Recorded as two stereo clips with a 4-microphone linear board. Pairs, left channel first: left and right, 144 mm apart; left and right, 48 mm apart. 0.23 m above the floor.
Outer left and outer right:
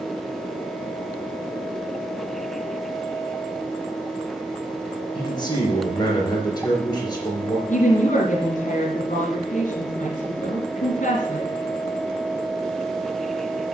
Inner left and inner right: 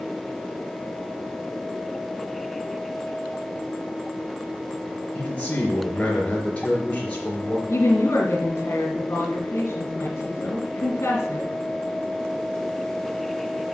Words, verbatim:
You can see what ran ahead the tail bushes for more. Even you are getting tired of long vacations, Mexico. Confess it.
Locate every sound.
5.2 s a man speaking: 25° left (ahead or behind), 3.5 m
7.7 s a woman speaking: 65° left (ahead or behind), 2.5 m